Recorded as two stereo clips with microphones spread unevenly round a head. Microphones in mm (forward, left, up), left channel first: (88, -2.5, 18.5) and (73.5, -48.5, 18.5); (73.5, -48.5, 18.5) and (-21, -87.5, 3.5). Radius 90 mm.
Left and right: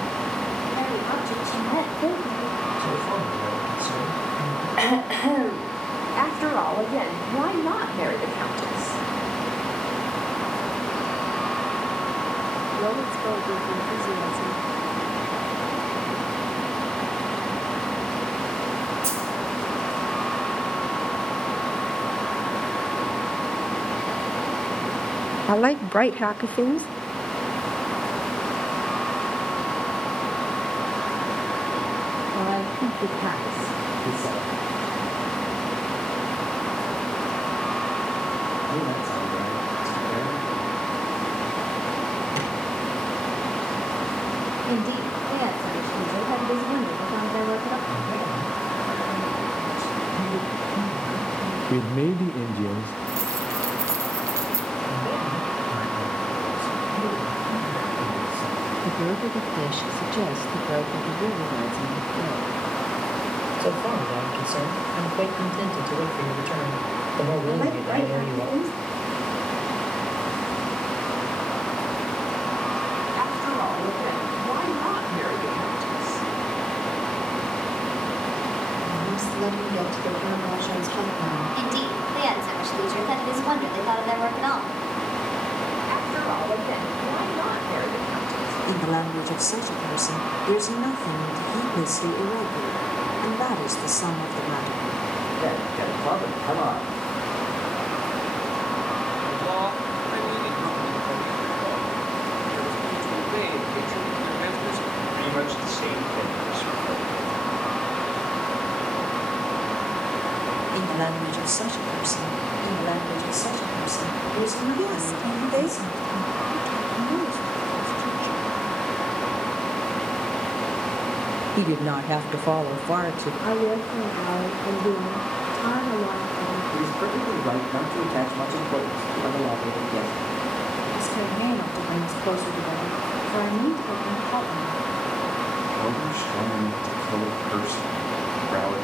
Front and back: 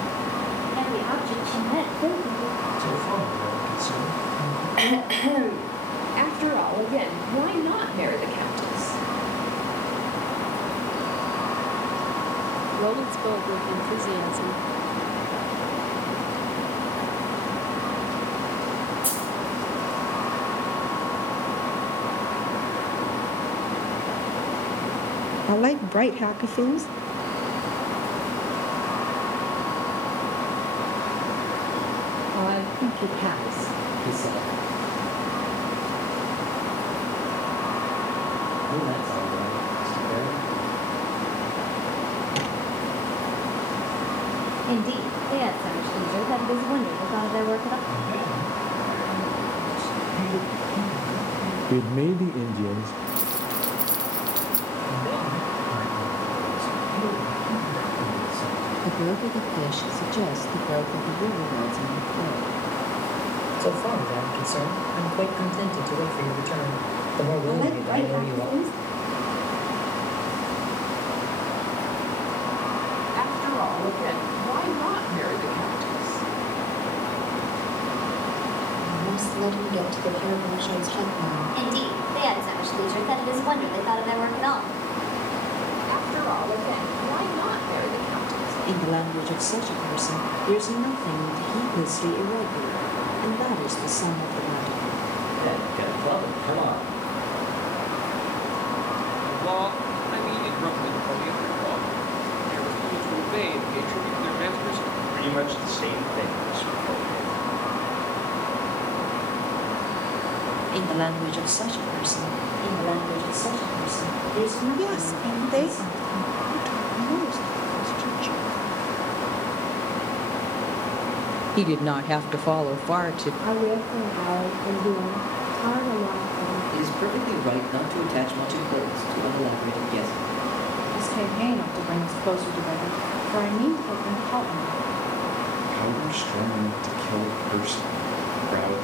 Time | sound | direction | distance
0.8 | a woman speaking | 120° left | 4 m
2.8 | a man speaking | 55° right | 9 m
4.8 | throat clearing | 165° left | 1.7 m
6.2 | a woman speaking | 160° left | 2 m
12.8 | a woman speaking | 150° right | 0.7 m
19.0 | a dropped coin | 85° right | 3 m
25.5 | a woman speaking | 10° left | 0.7 m
32.3 | a man speaking | 160° right | 1.3 m
38.7 | a man speaking | 130° left | 2.5 m
42.4 | tapping | 135° right | 4 m
44.7 | a woman speaking | 85° right | 1.5 m
47.9 | a man speaking | 160° left | 8 m
51.7 | a man speaking | 135° left | 0.6 m
53.1 | keys jangling | 105° right | 1.4 m
54.9 | a man speaking | 55° right | 5 m
58.8 | a woman speaking | 35° right | 1.0 m
63.6 | a man speaking | 45° right | 5 m
67.5 | a woman speaking | 120° right | 3.5 m
73.2 | a woman speaking | 80° right | 8.5 m
78.8 | a woman speaking | 115° right | 6 m
81.5 | a woman speaking | 85° right | 9.5 m
85.9 | a woman speaking | 105° right | 6 m
88.7 | a woman speaking | 75° left | 1.3 m
95.4 | a man speaking | 175° left | 4.5 m
99.2 | a man speaking | 80° right | 3.5 m
105.1 | a man speaking | 90° right | 8.5 m
110.7 | a woman speaking | 80° right | 3.5 m
112.6 | a woman speaking | 105° left | 2.5 m
114.8 | a woman speaking | 80° right | 1.7 m
121.6 | a woman speaking | 75° right | 1.2 m
123.4 | a woman speaking | 125° left | 1.5 m
126.7 | a man speaking | straight behind | 2.5 m
130.9 | a woman speaking | 110° left | 2.5 m
135.6 | a man speaking | 175° left | 2 m